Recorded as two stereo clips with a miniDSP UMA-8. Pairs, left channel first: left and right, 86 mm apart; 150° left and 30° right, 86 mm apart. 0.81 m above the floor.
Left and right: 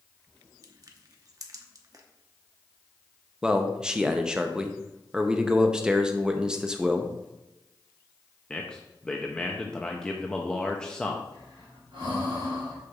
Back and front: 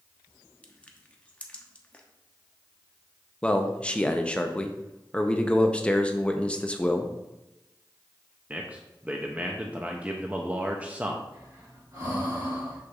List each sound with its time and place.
0.6 s crushing: 135° right, 0.8 m
3.4 s a man speaking: 155° right, 0.6 m
8.5 s a man speaking: 20° left, 0.6 m
11.3 s breathing: 75° right, 3 m